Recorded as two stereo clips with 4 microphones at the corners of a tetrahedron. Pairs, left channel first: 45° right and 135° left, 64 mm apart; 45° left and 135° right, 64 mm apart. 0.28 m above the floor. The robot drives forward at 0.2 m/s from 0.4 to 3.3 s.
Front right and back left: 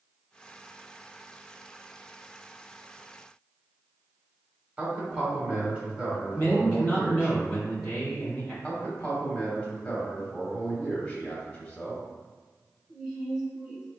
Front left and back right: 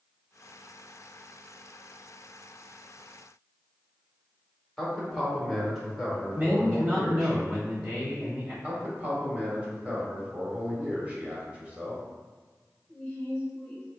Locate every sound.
4.8 s a man speaking: 125° left, 1.2 m
6.3 s a man speaking: 160° right, 1.9 m
8.6 s a man speaking: 95° right, 1.0 m
12.9 s a woman speaking: 75° left, 1.6 m